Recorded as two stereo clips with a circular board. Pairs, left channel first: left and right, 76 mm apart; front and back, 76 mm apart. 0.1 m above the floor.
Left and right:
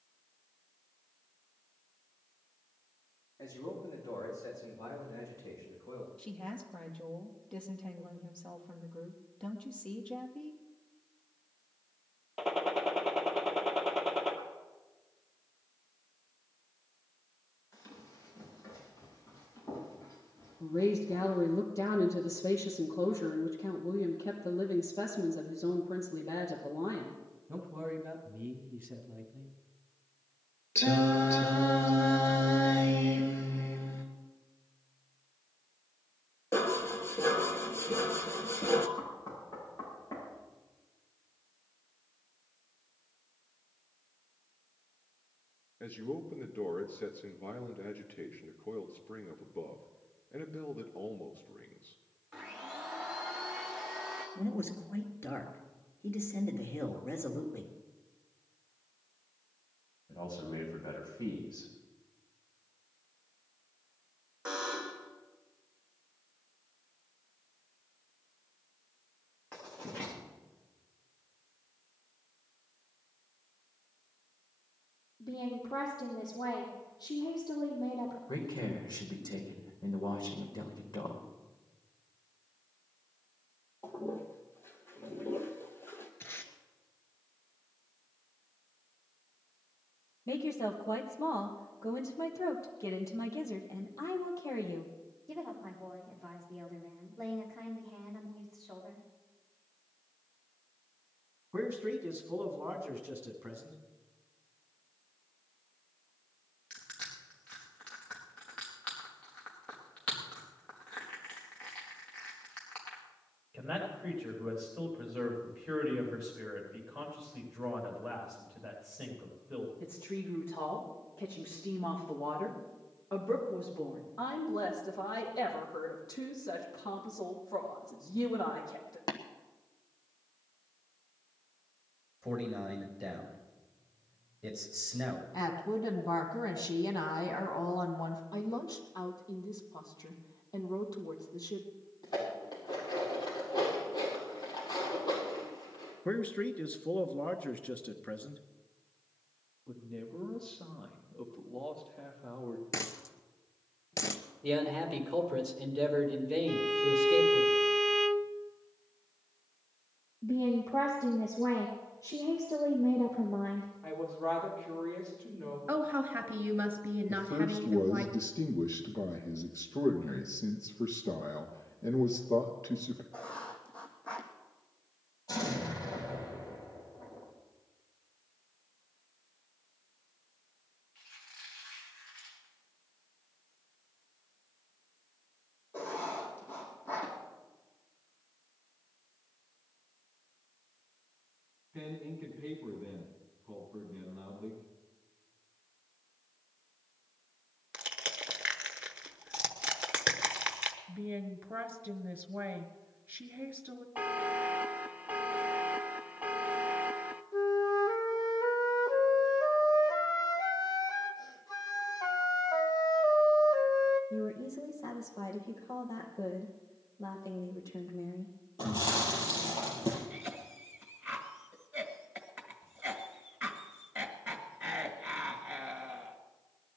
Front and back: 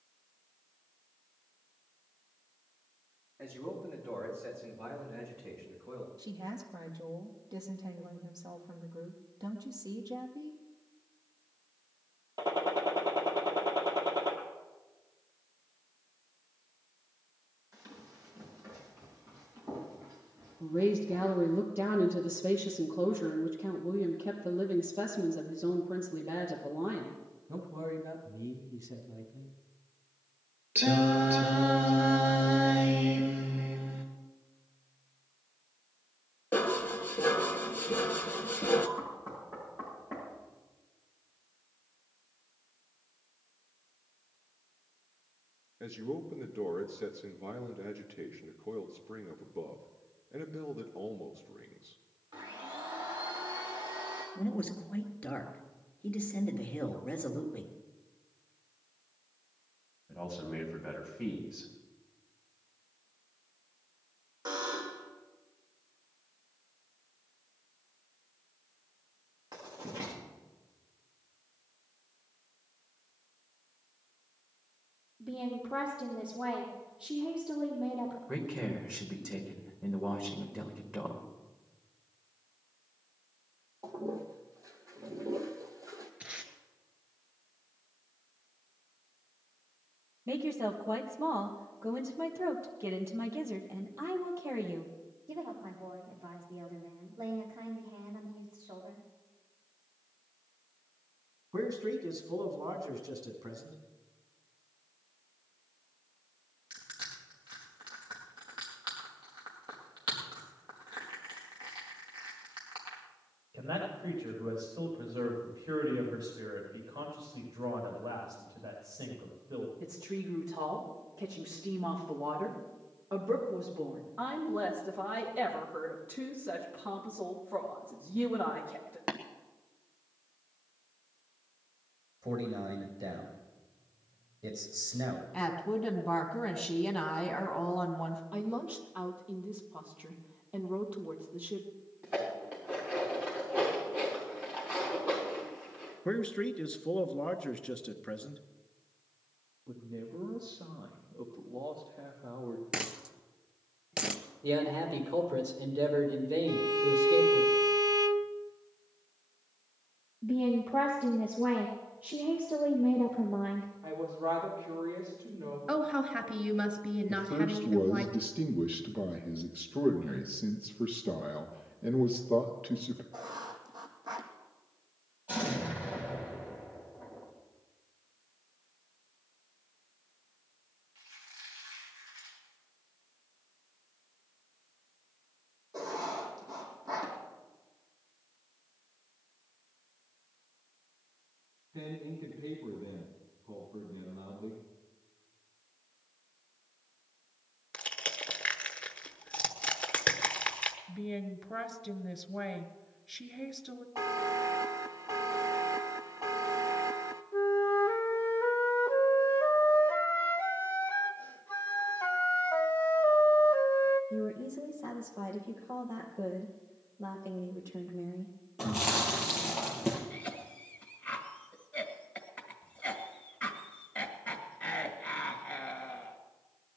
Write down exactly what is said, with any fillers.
As you open the door, it sets in violent agitation to Quillen. She has cried Joel, disentangling himself from the group. Don't you see, Jappy? A raised gallery looked down into the spacious enclosure in which Count William kept the living specimens of his own princely badge of the lion. "Don't worry about me," he said lightly. Time. As you open the door, it sets in violent agitation a coiled spring up above, and a bell that almost rings. When it was quite dark, he descended the hill resolutely. It also made for better fees. Being pressed in this way, she hastily made up her... Great care should be taken in the washing of delicate dogs. Make yourself quite small, go into my throat, get into my gizzard, and I will carry you. Give it up, my boy, advised the elder man, laying a kindly hand on the youth's shoulder. Queer Street is full of lodgers just at present. Can that creature who has still preserved the purity of her spirit be consciously drawn at last into that sink of filth? Its tree grew tall, catching steam off the water. A brook was born. I'm blessed if I ever heard of two such pompous old frauds as you and I, Captain. Forty-nine down. Its snout. Atwood and Barker and she and I are all on one. F- I launched out in this posture and rowed towards the ship. Queer Street is full of lodgers just at present. But never a sign of the lost half-hour. The unhappy culprits endeavored in vain to escape with... Being pressed in this way, she hastily made up her mind. I was rather curious to know... Oh, how happy you must be in not having even white... The first was distinguished by his extraordinary sense for style, and was thought to surpass... Pen, ink, and paper, then, called Ferdinand loudly. Being pressed in this way, she hastily... You were easily satisfied if you call that good, laughingly returned Mary.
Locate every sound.
3.4 s a man speaking: 120° left, 7.5 m; by 6.1 s 130° left, 8.5 m
6.2 s a woman speaking: 165° left, 2.5 m
12.4 s a gunshot: 175° right, 2 m
17.7 s running footsteps: 140° left, 8.5 m; by 21.6 s 145° left, 11 m
20.6 s a woman speaking: 125° left, 3 m
27.5 s a man speaking: 155° right, 3 m
30.8 s singing: 125° left, 2 m
36.5 s dishes clattering: 55° left, 1.4 m
39.0 s knocking: 130° left, 7 m
45.8 s a man speaking: 145° left, 1.9 m
52.3 s a blender: 170° right, 4 m
54.4 s a man speaking: 60° left, 2 m
60.1 s a man speaking: 100° left, 5.5 m
64.5 s a buzzer: 165° right, 3 m
69.5 s writing: 160° left, 9.5 m
75.2 s a woman speaking: 100° left, 3 m
78.3 s a man speaking: 100° left, 4.5 m
83.8 s a toilet flushing: 145° left, 1.6 m
86.2 s tape being pulled: 115° left, 1.5 m
90.3 s a woman speaking: 130° left, 2.5 m
95.3 s a woman speaking: 175° left, 5.5 m
101.5 s a man speaking: 155° right, 4 m
106.7 s crushing: 165° left, 4.5 m
113.5 s a man speaking: 175° right, 9.5 m
119.8 s a woman speaking: 150° left, 5.5 m
124.2 s a woman speaking: 120° left, 4.5 m
129.1 s tapping: 110° left, 1.3 m
132.2 s a man speaking: 165° right, 5 m
135.3 s a woman speaking: 85° left, 3.5 m
138.3 s a woman speaking: 110° left, 2.5 m
142.0 s dishes clattering: 115° left, 7 m
146.1 s a man speaking: 60° left, 1.1 m
149.7 s a man speaking: 170° left, 2.5 m
152.7 s a dropped coin: 105° left, 1.0 m
154.4 s a man speaking: 170° right, 3.5 m
156.5 s a violin: 175° left, 0.5 m
160.2 s a woman speaking: 115° left, 2.5 m
163.8 s a woman speaking: 165° left, 9 m
165.7 s a woman speaking: 115° right, 1.5 m
167.1 s a man speaking: 120° left, 2.5 m
173.1 s writing: 165° left, 1.9 m
175.3 s an explosion: 115° left, 3.5 m
180.9 s a squeak: 165° left, 7.5 m
185.7 s writing: 150° left, 4.5 m
191.7 s a man speaking: 165° right, 9 m
197.7 s crushing: 45° right, 1.1 m
200.9 s a woman speaking: 90° right, 1.4 m
203.9 s a buzzer: 155° right, 0.6 m
207.3 s a flute: 70° left, 1.5 m
214.1 s a woman speaking: 130° left, 3.5 m
218.6 s chewing: 100° left, 6.5 m
220.1 s a cough: 35° right, 1.7 m